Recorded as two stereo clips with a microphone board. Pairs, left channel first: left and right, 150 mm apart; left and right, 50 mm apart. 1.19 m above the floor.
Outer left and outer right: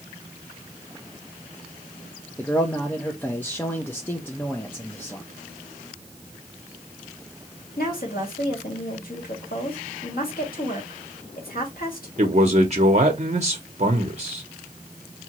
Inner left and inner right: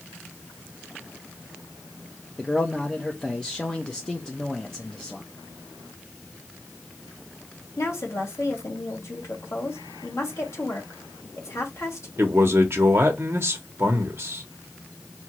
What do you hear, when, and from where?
2.4 s a man speaking: 15° left (ahead or behind), 0.7 m
7.8 s a woman speaking: 80° left, 2.5 m
12.2 s a man speaking: 50° right (ahead or behind), 0.8 m